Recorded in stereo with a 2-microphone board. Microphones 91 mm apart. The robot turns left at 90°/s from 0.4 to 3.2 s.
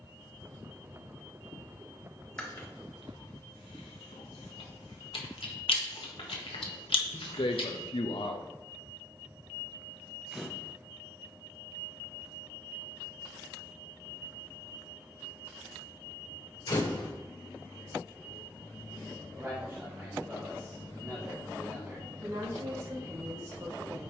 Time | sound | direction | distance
2.4 | chewing | 10° left (ahead or behind) | 1.2 m
7.1 | a man speaking | 75° left (ahead or behind) | 1.0 m
10.3 | a camera shutter | 5° right (ahead or behind) | 0.7 m
16.7 | a camera shutter | 55° left (ahead or behind) | 4 m
19.4 | a man speaking | 25° right (ahead or behind) | 2 m
22.2 | a woman speaking | 35° right (ahead or behind) | 2 m